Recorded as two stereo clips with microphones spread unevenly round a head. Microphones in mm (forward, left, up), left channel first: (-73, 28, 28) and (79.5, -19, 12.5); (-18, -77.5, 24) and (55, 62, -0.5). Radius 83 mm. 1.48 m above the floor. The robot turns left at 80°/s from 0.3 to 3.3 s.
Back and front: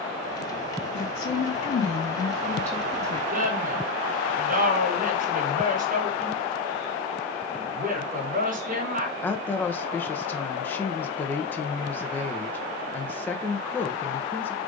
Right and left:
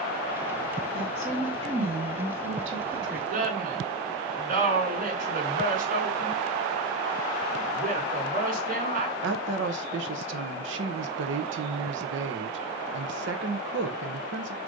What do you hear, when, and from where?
0.9 s a woman speaking: 140° right, 3.5 m; by 3.2 s 40° left, 3.5 m
3.3 s a woman speaking: 25° left, 4 m
9.2 s a woman speaking: 85° left, 1.3 m